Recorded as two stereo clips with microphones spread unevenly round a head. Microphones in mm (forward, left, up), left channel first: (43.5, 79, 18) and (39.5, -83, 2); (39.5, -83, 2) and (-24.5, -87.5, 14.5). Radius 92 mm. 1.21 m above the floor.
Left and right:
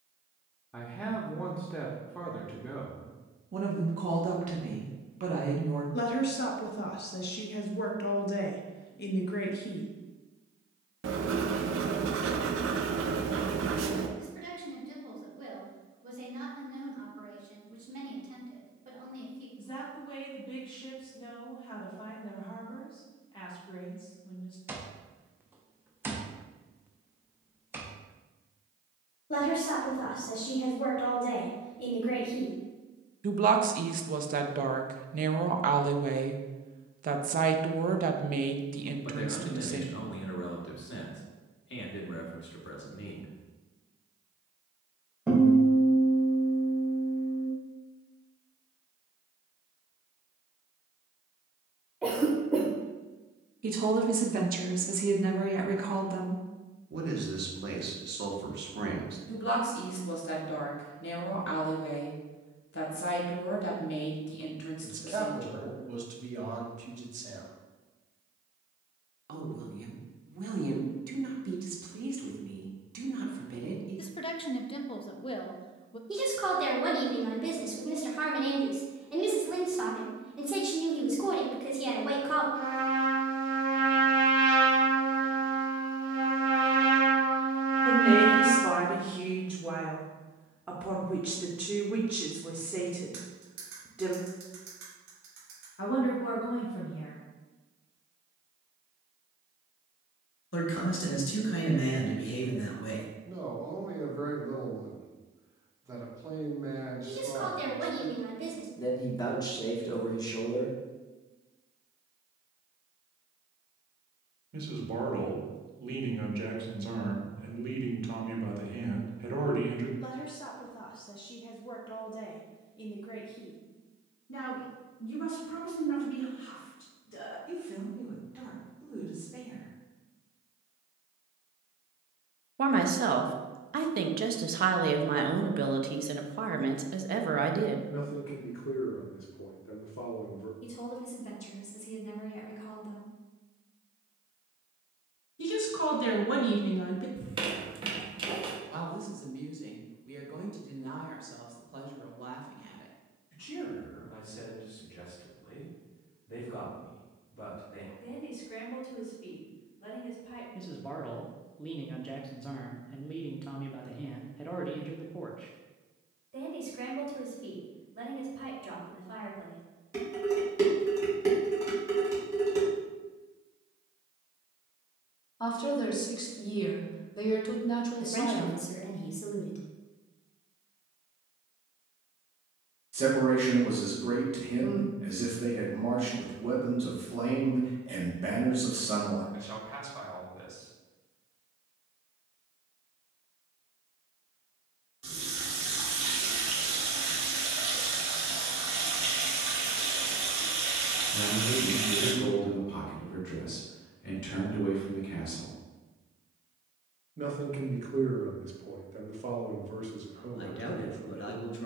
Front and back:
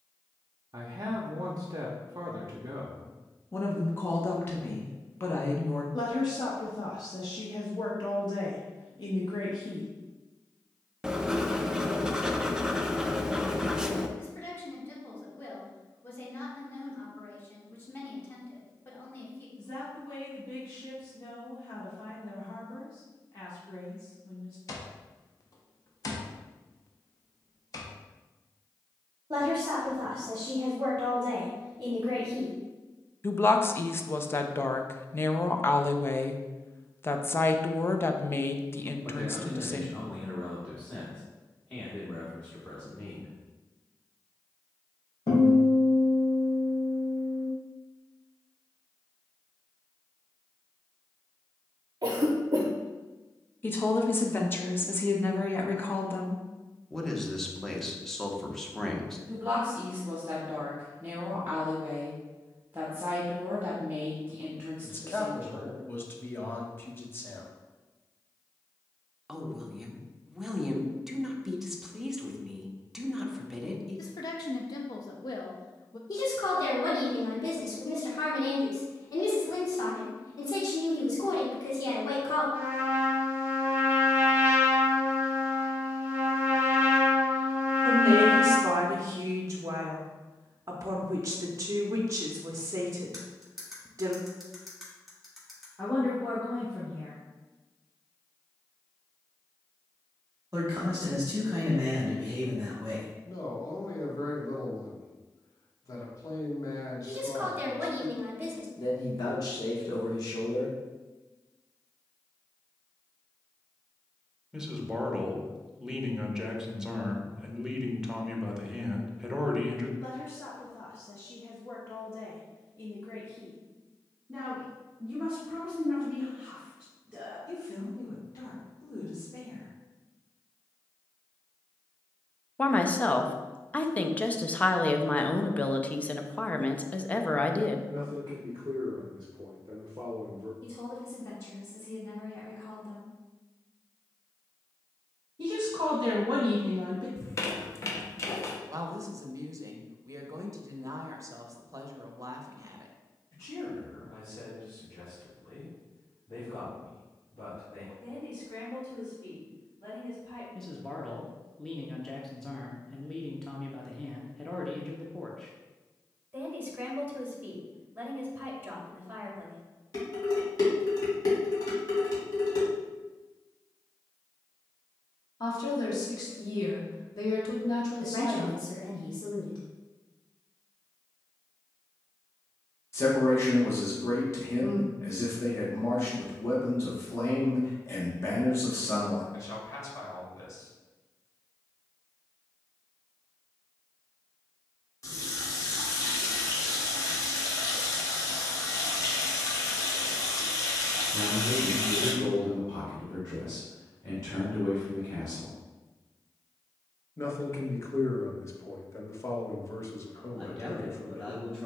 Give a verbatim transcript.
I have one step farther to go. One of them called up to me, but I ignored. Let her sup with us, as she has worked all day in the great heat. This production of Dimples at Will was a not unknown operation which many attempted, but only a few. Is that the way the big ships know how to find their harbors? Asked Grace when Mister Let her sup with us, as she has worked all day in the great heat. Two blocks east was that dark, narrow alleyway, that side door that made the But they entrance are to the diminished city. only in a relative sense, and in reference to present need. He told of his adventures as he had never yet recalled them. What is this place, Sulphur Springs? Two blocks east was that dark, narrow alleyway, that side door that made the entrance Its to the city. capital was to be on Puget Sound. Oh, William, William, do not be displeased with me. Do not forbid it. It- This production of Dimples at Will. He just called there one evening on business with Mister Harmon Andrews, and Missus Lynn saw him and said she knew he was courting because he had a white collar. The lady spied a huge whale, upon which the two witches were seated. Del- I wonder who are going from here. Lord Constant is too kind a man to behave in that way. No, only a very little one. That a plain man He just saw. called there one evening on business. Then he vouchsafed over his shoulder. Missus Bartle, leaning on Jackson's arm and leading Tommy by the hand, had already entered. Let her sup with us, as she has worked all day in the great heat. Now, you must promise me not to be huffed. Uh, you fill me with dark blue despair. For myself, I think just as highly of my own abilities and acquirements as ever I did. Nothing can be clearer on this point than the following verse. He told of his adventures as he had never yet recalled them. He just called there one evening on While this is amusing, we are going to deny ourselves the pleasure of laughing at it. To cheer her, I said suggestively, "They've got me, but they..." Then he scrambled to his feet, letting his pipe... Missus Bartle, leaning on Jackson's arm and leading Tommy by the hand, had already entered the porch. Dandy scrambled to his feet, letting his pipe drop in the fireplace. After their sixth year, they took natural The French officer and he saluted. Separation was as great to him as if they had marched with weapons of flame and banners of sunlight. I shall pass by all this. Now the lady put her gold in the pocket of her dress and turned away from the castle. Nothing can be clearer on this point than the following verses of Homer. I doubt it, but I will try.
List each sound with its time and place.
0.7 s a man speaking: straight behind, 0.5 m
3.5 s a woman speaking: 50° right, 1.0 m
5.9 s a woman speaking: 65° left, 0.8 m
11.0 s writing: 95° right, 0.6 m
14.2 s a woman speaking: 50° right, 1.8 m
19.6 s a woman speaking: 30° left, 1.5 m
24.7 s an alarm clock: 10° right, 0.7 m
29.3 s a woman speaking: 120° left, 0.9 m
33.2 s a woman speaking: 50° right, 0.6 m
39.0 s a man speaking: 80° left, 1.0 m
45.3 s a guitar: 10° right, 2.0 m
52.0 s a cough: 165° right, 0.7 m
53.6 s a woman speaking: 55° right, 1.1 m
56.9 s a man speaking: 80° right, 1.1 m
59.3 s a woman speaking: 105° left, 1.1 m
64.8 s a man speaking: 50° right, 1.2 m
69.3 s a woman speaking: 85° right, 1.0 m
74.0 s a woman speaking: 30° left, 0.6 m
76.1 s a woman speaking: 5° right, 1.2 m
82.5 s a trumpet: 120° right, 1.6 m
87.8 s a woman speaking: 160° right, 0.6 m
93.1 s cutlery clinking: 90° right, 2 m
95.8 s a woman speaking: 85° left, 0.8 m
100.5 s a man speaking: 110° left, 1.0 m
103.2 s a man speaking: 20° right, 1.4 m
107.1 s a woman speaking: 115° right, 2.0 m
108.8 s a man speaking: 20° left, 1.2 m
114.5 s a man speaking: 90° right, 1.2 m
120.0 s a woman speaking: 30° left, 0.7 m
124.3 s a woman speaking: 100° left, 1.5 m
127.5 s a woman speaking: 10° right, 1.6 m
132.6 s a woman speaking: 60° right, 0.6 m
137.9 s a man speaking: 115° left, 0.5 m
140.6 s a woman speaking: 45° left, 0.9 m
145.4 s a woman speaking: 120° left, 0.8 m
147.2 s a squeak: 35° right, 0.7 m
148.7 s a woman speaking: 135° right, 0.8 m
153.3 s a man speaking: 60° left, 2 m
158.0 s a woman speaking: 45° left, 2.0 m
160.6 s a man speaking: 5° right, 0.6 m
166.3 s a woman speaking: 110° right, 1.8 m
169.9 s dishes clattering: 20° right, 2 m
175.4 s a woman speaking: 25° left, 1.0 m
178.0 s a woman speaking: 40° left, 1.1 m
182.9 s a man speaking: 40° right, 1.2 m
189.3 s a man speaking: 20° right, 1.9 m
195.0 s a running tap: 35° right, 1.3 m
201.1 s a man speaking: 65° left, 2 m
207.2 s a man speaking: 45° right, 1.1 m
210.3 s a man speaking: 85° left, 0.7 m